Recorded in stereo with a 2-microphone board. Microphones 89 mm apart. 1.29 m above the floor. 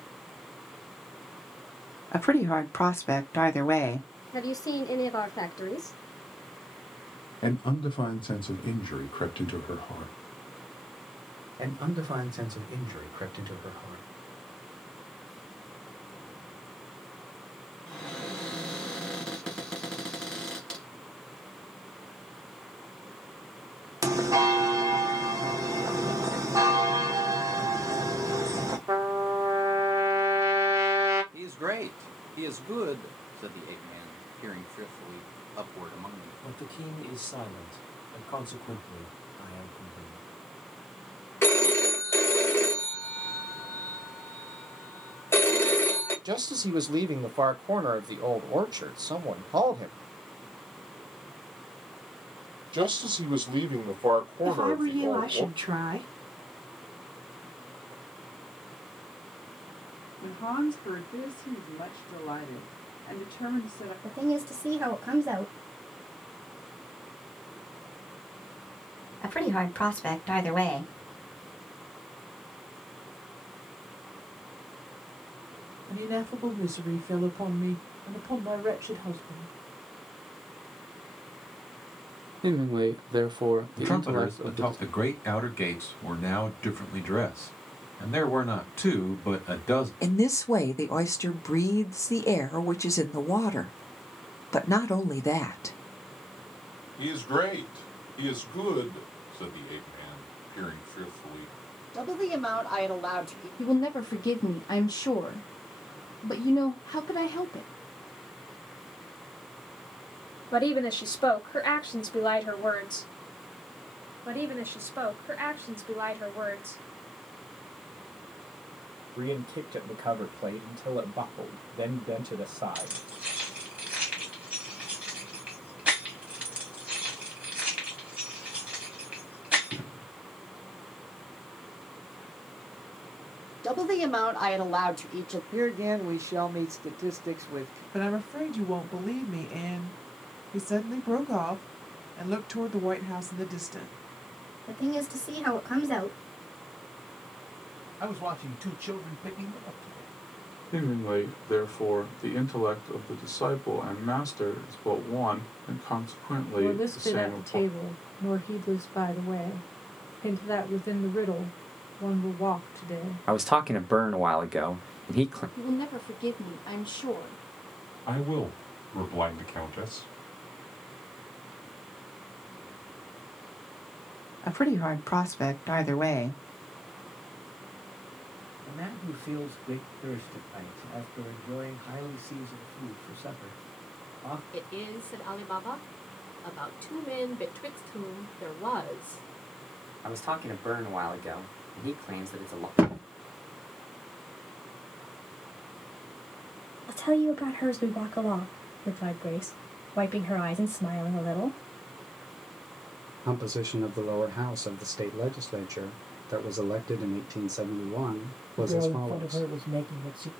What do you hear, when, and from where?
2.1 s a woman speaking: 30° left (ahead or behind), 0.5 m
4.3 s a woman speaking: 45° left (ahead or behind), 0.6 m
7.4 s a man speaking: 85° left, 0.9 m
11.6 s a man speaking: 55° right (ahead or behind), 1.0 m
17.9 s a cupboard door: 10° left (ahead or behind), 1.1 m
24.0 s a bell: 40° right (ahead or behind), 0.6 m
28.9 s a trumpet: 35° right (ahead or behind), 0.9 m
31.3 s a man speaking: 35° right (ahead or behind), 0.6 m
36.4 s a woman speaking: 70° left (ahead or behind), 1.6 m
41.4 s a phone ringing: 30° left (ahead or behind), 0.7 m
46.2 s a man speaking: 55° right (ahead or behind), 0.5 m
52.7 s a man speaking: 75° right (ahead or behind), 0.7 m
54.5 s a woman speaking: 75° right (ahead or behind), 1.0 m
60.2 s a woman speaking: 70° left (ahead or behind), 1.1 m
64.0 s a woman speaking: 25° right (ahead or behind), 0.7 m
69.2 s a woman speaking: 20° left (ahead or behind), 1.2 m
75.9 s a woman speaking: 40° right (ahead or behind), 1.0 m
82.4 s a man speaking: 65° right (ahead or behind), 0.5 m
83.8 s a man speaking: 30° left (ahead or behind), 1.3 m
90.0 s a woman speaking: 40° left (ahead or behind), 0.6 m
97.0 s a man speaking: 75° left (ahead or behind), 1.3 m
101.9 s a woman speaking: 5° left (ahead or behind), 1.1 m
103.6 s a woman speaking: 55° left (ahead or behind), 0.6 m
110.5 s a woman speaking: 60° left (ahead or behind), 1.0 m
114.2 s a woman speaking: 25° right (ahead or behind), 0.8 m
119.2 s a man speaking: 70° right (ahead or behind), 0.6 m
122.8 s keys jangling: 15° right (ahead or behind), 1.3 m
129.7 s an explosion: 30° right (ahead or behind), 1.3 m
133.6 s a woman speaking: 5° left (ahead or behind), 0.5 m
135.5 s a man speaking: 35° right (ahead or behind), 0.6 m
137.9 s a woman speaking: centre (ahead or behind), 0.8 m
144.7 s a woman speaking: 5° left (ahead or behind), 1.3 m
148.0 s a man speaking: 20° right (ahead or behind), 0.7 m
150.7 s a man speaking: 45° left (ahead or behind), 1.0 m
156.6 s a woman speaking: 35° left (ahead or behind), 0.8 m
163.3 s a man speaking: 5° right (ahead or behind), 0.6 m
165.6 s a woman speaking: 65° left (ahead or behind), 0.9 m
168.1 s a man speaking: 75° left (ahead or behind), 1.6 m
174.4 s a woman speaking: 35° left (ahead or behind), 0.7 m
178.7 s a man speaking: 30° right (ahead or behind), 1.1 m
184.5 s a woman speaking: 20° left (ahead or behind), 0.7 m
190.0 s a man speaking: 35° right (ahead or behind), 1.2 m
192.8 s a thud: 25° right (ahead or behind), 0.9 m
196.9 s a woman speaking: 30° left (ahead or behind), 1.2 m
203.2 s a man speaking: 45° right (ahead or behind), 0.5 m
208.6 s a man speaking: 85° right, 0.8 m